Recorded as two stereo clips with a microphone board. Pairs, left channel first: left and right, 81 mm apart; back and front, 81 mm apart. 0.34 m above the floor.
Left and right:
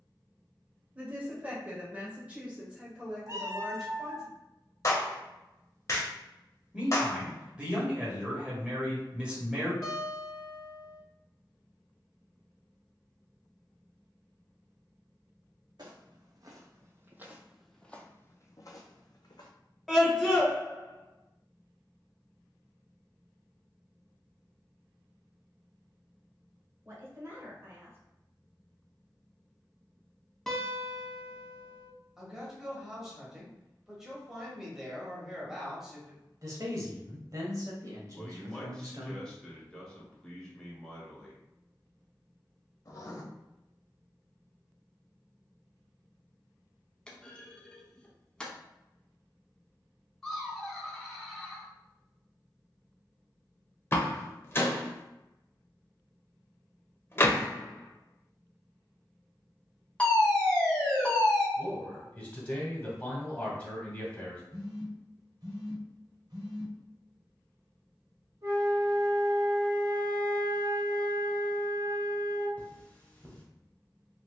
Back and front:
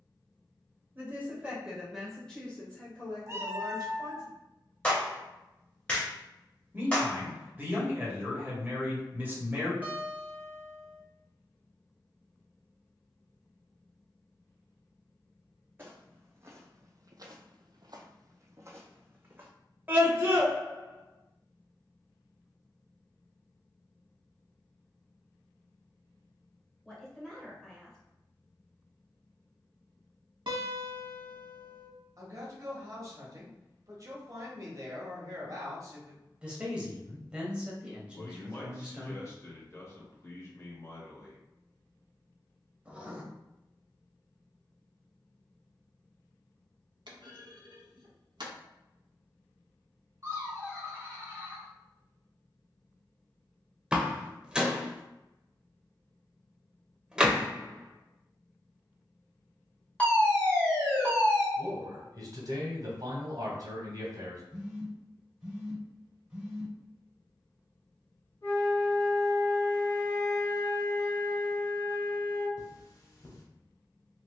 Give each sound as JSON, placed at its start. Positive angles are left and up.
{"t": 0.9, "sound": "a woman speaking", "azimuth_deg": -40, "distance_m": 1.4}
{"t": 3.3, "sound": "a cat meowing", "azimuth_deg": -50, "distance_m": 0.7}
{"t": 4.8, "sound": "a clap", "azimuth_deg": 110, "distance_m": 1.2}
{"t": 6.7, "sound": "a man speaking", "azimuth_deg": -30, "distance_m": 1.5}
{"t": 9.8, "sound": "a guitar", "azimuth_deg": 65, "distance_m": 1.3}
{"t": 15.8, "sound": "footsteps", "azimuth_deg": -65, "distance_m": 1.1}
{"t": 19.9, "sound": "a scream", "azimuth_deg": -5, "distance_m": 0.8}
{"t": 26.9, "sound": "a woman speaking", "azimuth_deg": -105, "distance_m": 1.3}
{"t": 30.5, "sound": "a guitar", "azimuth_deg": 5, "distance_m": 0.8}
{"t": 32.2, "sound": "a man speaking", "azimuth_deg": -5, "distance_m": 1.3}
{"t": 36.4, "sound": "a man speaking", "azimuth_deg": -75, "distance_m": 1.2}
{"t": 38.1, "sound": "a man speaking", "azimuth_deg": 165, "distance_m": 1.3}
{"t": 42.9, "sound": "writing", "azimuth_deg": 70, "distance_m": 0.9}
{"t": 47.1, "sound": "a clunk", "azimuth_deg": 10, "distance_m": 0.8}
{"t": 50.2, "sound": "laughter", "azimuth_deg": 10, "distance_m": 1.8}
{"t": 53.9, "sound": "a door slam", "azimuth_deg": 70, "distance_m": 0.6}
{"t": 60.0, "sound": "a fire alarm", "azimuth_deg": 135, "distance_m": 2.0}
{"t": 61.6, "sound": "a man speaking", "azimuth_deg": 20, "distance_m": 1.8}
{"t": 64.5, "sound": "a phone buzzing", "azimuth_deg": -85, "distance_m": 2.0}
{"t": 68.4, "sound": "a flute", "azimuth_deg": -125, "distance_m": 1.7}
{"t": 72.6, "sound": "cutlery clinking", "azimuth_deg": 160, "distance_m": 1.0}